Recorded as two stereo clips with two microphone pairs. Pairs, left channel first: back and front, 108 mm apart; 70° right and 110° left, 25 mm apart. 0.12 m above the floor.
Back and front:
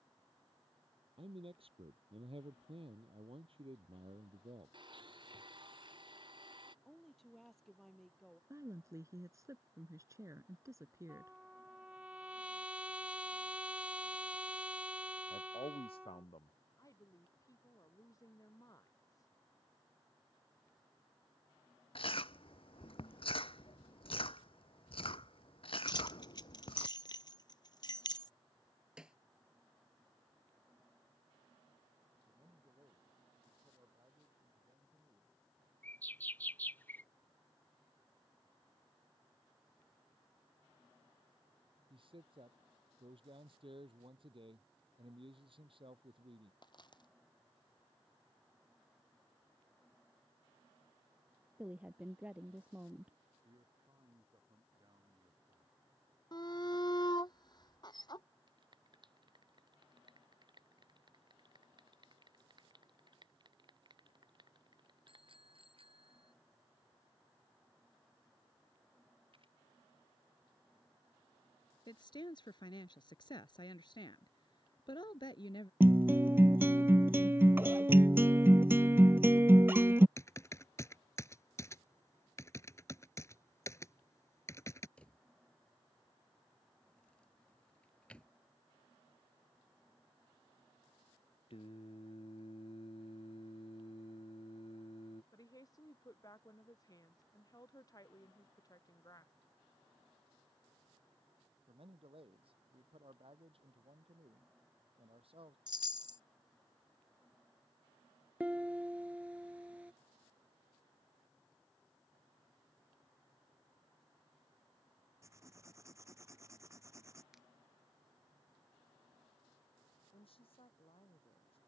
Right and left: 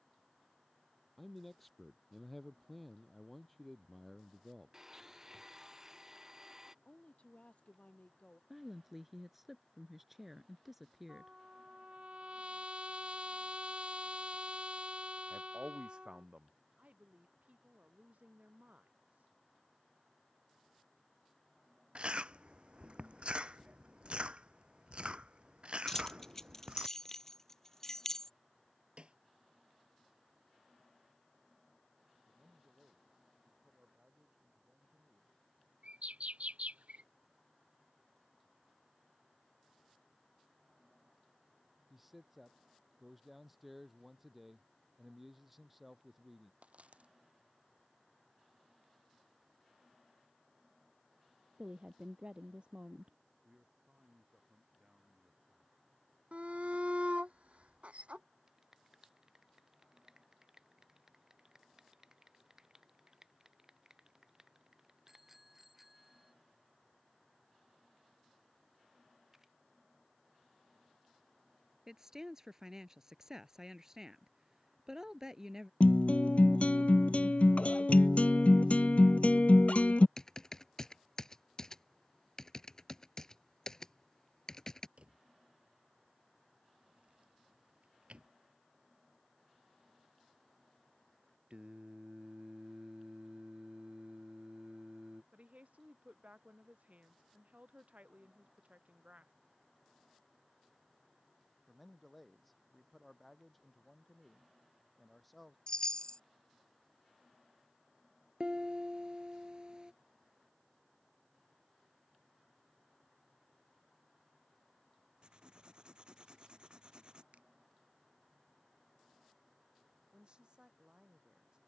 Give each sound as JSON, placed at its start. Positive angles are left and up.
{"t": 1.2, "sound": "a man speaking", "azimuth_deg": 15}
{"t": 4.7, "sound": "a blender", "azimuth_deg": 40}
{"t": 6.8, "sound": "a woman speaking", "azimuth_deg": -90}
{"t": 8.5, "sound": "a woman speaking", "azimuth_deg": 35}
{"t": 11.1, "sound": "a trumpet", "azimuth_deg": 75}
{"t": 15.3, "sound": "a man speaking", "azimuth_deg": 155}
{"t": 16.8, "sound": "a woman speaking", "azimuth_deg": 125}
{"t": 21.9, "sound": "chewing", "azimuth_deg": 150}
{"t": 25.9, "sound": "keys jangling", "azimuth_deg": -140}
{"t": 29.0, "sound": "a snare drum", "azimuth_deg": 80}
{"t": 32.3, "sound": "a man speaking", "azimuth_deg": 60}
{"t": 35.8, "sound": "a bird", "azimuth_deg": 110}
{"t": 41.9, "sound": "a man speaking", "azimuth_deg": 25}
{"t": 46.6, "sound": "a dropped coin", "azimuth_deg": 135}
{"t": 51.6, "sound": "a woman speaking", "azimuth_deg": 75}
{"t": 53.4, "sound": "a man speaking", "azimuth_deg": 50}
{"t": 56.3, "sound": "a shout", "azimuth_deg": 135}
{"t": 58.5, "sound": "a finger snap", "azimuth_deg": 45}
{"t": 65.1, "sound": "a bicycle bell", "azimuth_deg": 30}
{"t": 69.3, "sound": "a camera shutter", "azimuth_deg": 35}
{"t": 71.9, "sound": "a woman speaking", "azimuth_deg": 170}
{"t": 75.8, "sound": "a guitar", "azimuth_deg": -65}
{"t": 80.2, "sound": "typing on a keyboard", "azimuth_deg": -125}
{"t": 85.0, "sound": "a drawer", "azimuth_deg": 105}
{"t": 91.5, "sound": "singing", "azimuth_deg": 155}
{"t": 95.3, "sound": "a woman speaking", "azimuth_deg": 125}
{"t": 101.7, "sound": "a man speaking", "azimuth_deg": 20}
{"t": 105.7, "sound": "a chime", "azimuth_deg": -30}
{"t": 108.4, "sound": "a piano", "azimuth_deg": 70}
{"t": 115.2, "sound": "writing", "azimuth_deg": 60}
{"t": 117.3, "sound": "a finger snap", "azimuth_deg": 85}
{"t": 120.1, "sound": "a woman speaking", "azimuth_deg": 155}